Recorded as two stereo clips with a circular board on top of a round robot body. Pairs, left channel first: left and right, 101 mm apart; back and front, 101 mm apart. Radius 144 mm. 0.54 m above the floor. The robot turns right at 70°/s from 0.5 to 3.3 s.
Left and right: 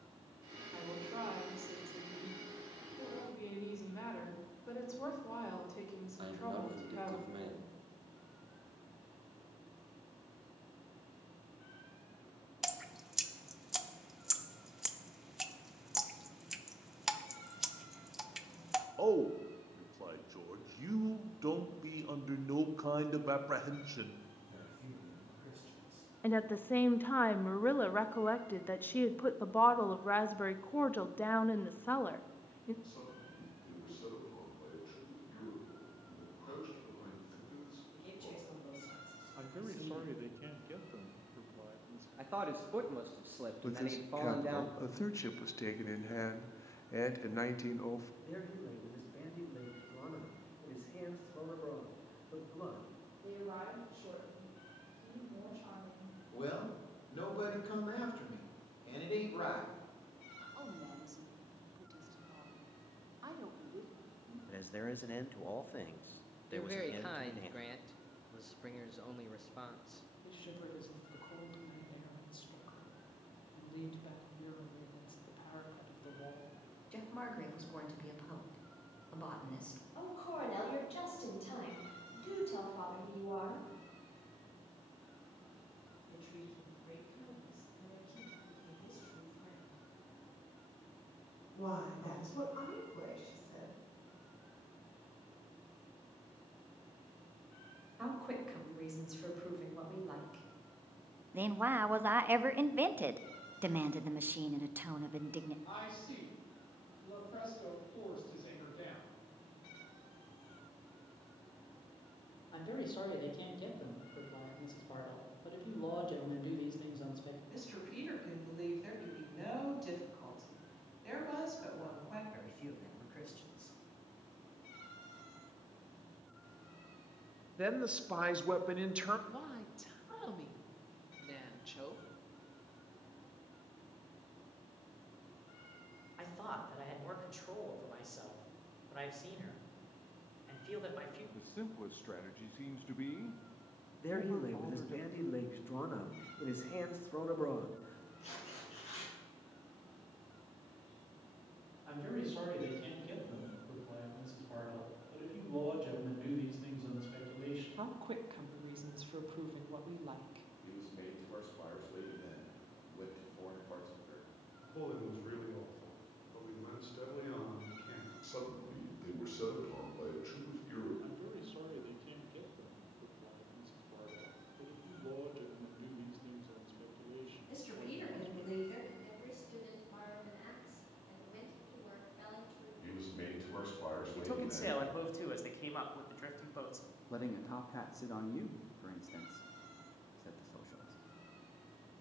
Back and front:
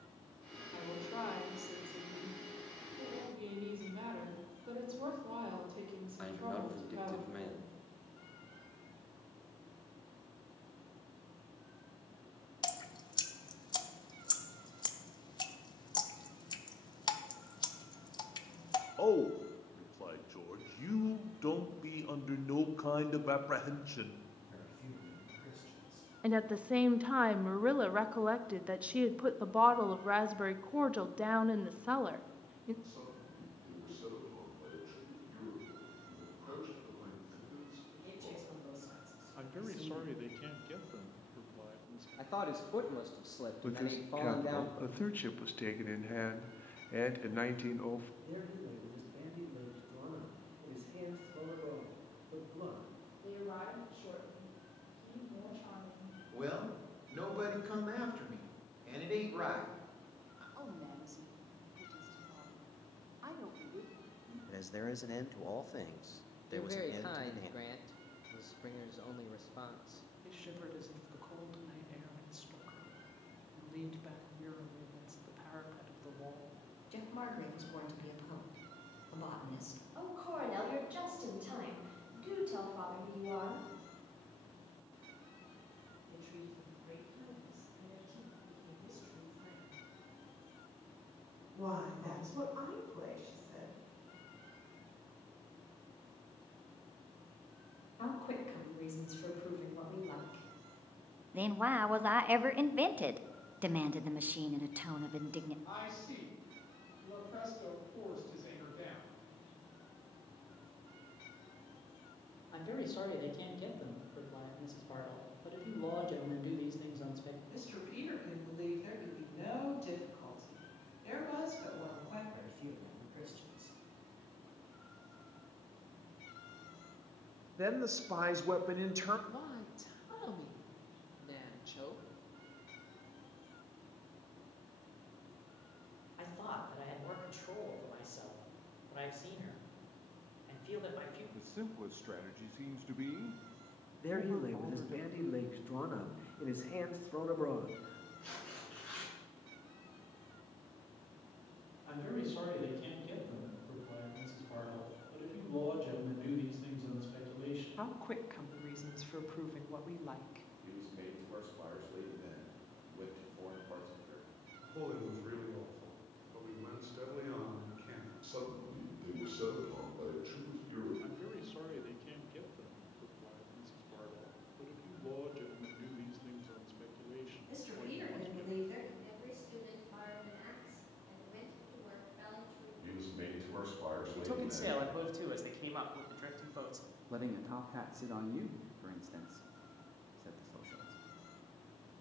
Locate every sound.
0.7 s a woman speaking: 150° right, 2 m; by 7.2 s 30° left, 2 m
6.2 s a man speaking: 100° right, 1.7 m
12.6 s dripping: 175° right, 0.8 m
19.0 s a man speaking: 130° right, 0.8 m
24.5 s a man speaking: 110° right, 2.5 m
26.2 s a woman speaking: 55° left, 0.6 m
32.8 s a man speaking: 50° left, 5 m
37.9 s a man speaking: 60° left, 3.5 m
39.4 s a man speaking: 75° right, 1.1 m
42.2 s a man speaking: 150° right, 0.9 m
43.6 s a man speaking: 120° left, 0.8 m
48.2 s a man speaking: 20° left, 2.5 m
53.2 s a woman speaking: 150° right, 2.5 m
56.3 s a man speaking: 80° left, 2.5 m
60.5 s a woman speaking: 45° right, 1.4 m
64.5 s a man speaking: 150° left, 0.7 m
66.5 s a man speaking: 175° left, 0.7 m
70.2 s a woman speaking: 85° left, 1.7 m
76.9 s a woman speaking: 170° left, 2 m
80.0 s a woman speaking: 75° left, 4 m
86.1 s a woman speaking: 55° left, 5 m
91.5 s a woman speaking: 60° left, 5.5 m
98.0 s a woman speaking: 175° right, 3 m
101.3 s a woman speaking: 50° right, 0.7 m
105.7 s a woman speaking: 130° left, 4 m
112.5 s a man speaking: 135° left, 2 m
117.5 s a woman speaking: straight behind, 4.5 m
122.3 s a man speaking: 15° left, 2.5 m
127.6 s a woman speaking: 20° right, 0.7 m
129.3 s a woman speaking: 175° left, 1.0 m
136.2 s a man speaking: straight behind, 2 m
141.3 s a man speaking: 40° left, 0.7 m
144.0 s a man speaking: 130° left, 1.3 m
148.2 s tearing paper: 100° left, 4.5 m
151.8 s a man speaking: 170° right, 5.5 m
157.8 s a woman speaking: 100° right, 1.1 m
160.6 s a man speaking: 50° left, 1.6 m
164.6 s a man speaking: 60° left, 2.5 m
168.2 s a man speaking: 35° left, 3.5 m
171.0 s a man speaking: 95° right, 1.6 m
177.5 s a woman speaking: 65° left, 4.5 m
179.0 s a woman speaking: 65° left, 5.5 m
182.8 s a man speaking: 50° left, 5 m
184.2 s a man speaking: 35° left, 1.5 m
187.1 s a man speaking: 45° left, 0.9 m